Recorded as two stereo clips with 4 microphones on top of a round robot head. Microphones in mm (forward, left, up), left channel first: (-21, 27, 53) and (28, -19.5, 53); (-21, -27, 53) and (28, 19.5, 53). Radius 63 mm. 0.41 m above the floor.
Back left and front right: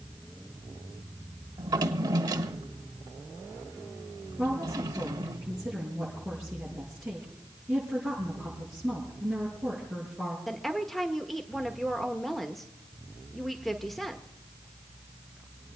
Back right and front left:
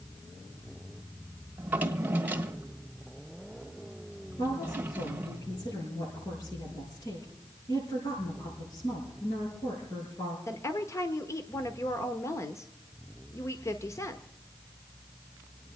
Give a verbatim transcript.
While Russell Crowe lay considering what course he had best take, he had forgotten the puff of smoke and the report heard far. Then every time you eat one of your own melons, you eat fifty cents.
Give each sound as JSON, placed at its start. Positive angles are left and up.
{"t": 1.6, "sound": "a drawer", "azimuth_deg": -20, "distance_m": 1.4}
{"t": 4.4, "sound": "a woman speaking", "azimuth_deg": -125, "distance_m": 6.5}
{"t": 10.5, "sound": "a woman speaking", "azimuth_deg": -135, "distance_m": 1.2}